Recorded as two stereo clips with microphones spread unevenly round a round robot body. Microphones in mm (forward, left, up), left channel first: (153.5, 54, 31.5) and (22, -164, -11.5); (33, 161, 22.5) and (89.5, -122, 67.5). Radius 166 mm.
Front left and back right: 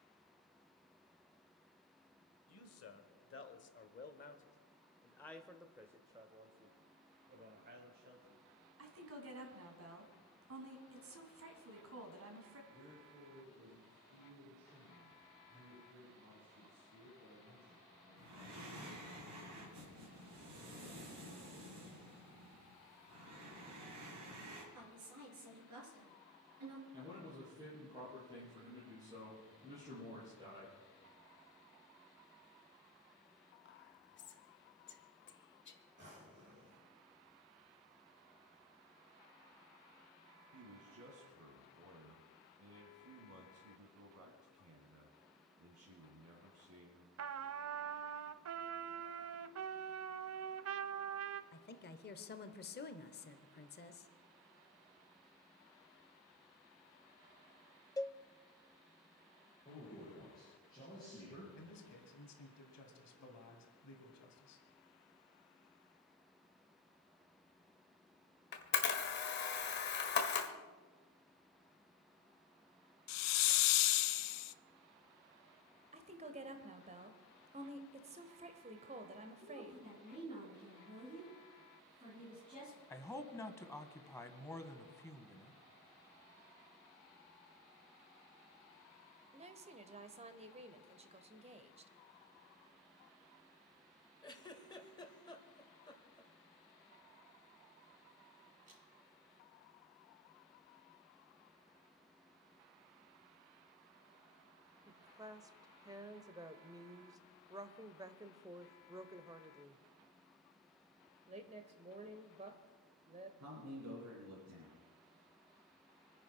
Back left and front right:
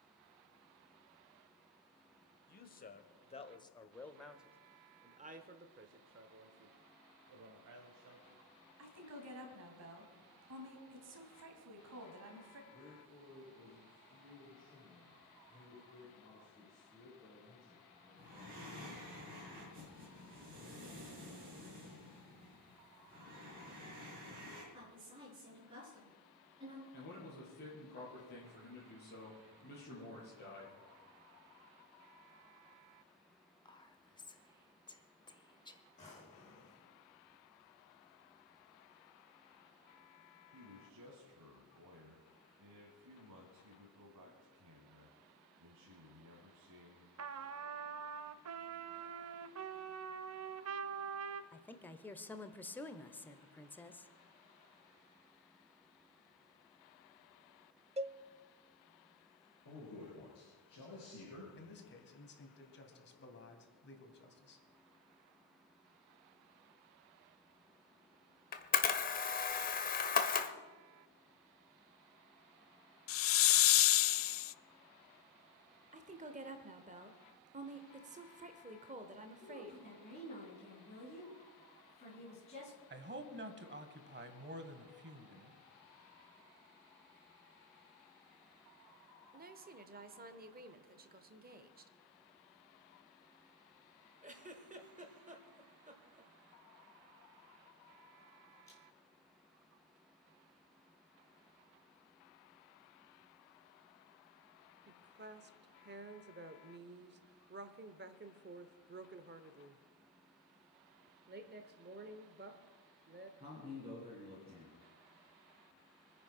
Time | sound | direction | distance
2.5 | a man speaking | 65° left | 1.9 m
8.8 | a woman speaking | 115° right | 3 m
12.7 | a man speaking | straight behind | 9 m
18.2 | breathing | 145° right | 5 m
24.7 | a woman speaking | 155° right | 6 m
26.9 | a man speaking | 160° left | 6.5 m
33.6 | whispering | 55° left | 1.8 m
36.0 | a drawer | 170° left | 8 m
40.5 | a man speaking | 115° right | 2.5 m
47.2 | a trumpet | 120° right | 0.6 m
51.5 | a woman speaking | 40° left | 0.9 m
58.0 | a cowbell | 20° right | 0.5 m
59.6 | a man speaking | 140° left | 7 m
61.5 | a man speaking | 65° left | 3 m
68.5 | a camera shutter | 95° left | 1.4 m
73.1 | a hiss | 75° left | 0.5 m
75.9 | a woman speaking | 140° right | 1.1 m
79.4 | a woman speaking | 165° left | 4.5 m
82.9 | a man speaking | 25° right | 2 m
89.3 | a woman speaking | 125° right | 0.9 m
94.2 | a giggle | 20° right | 1.9 m
98.7 | a man speaking | 175° left | 4.5 m
104.9 | a woman speaking | 90° right | 0.9 m
111.3 | a woman speaking | 115° right | 0.9 m
113.4 | a man speaking | 150° right | 3.5 m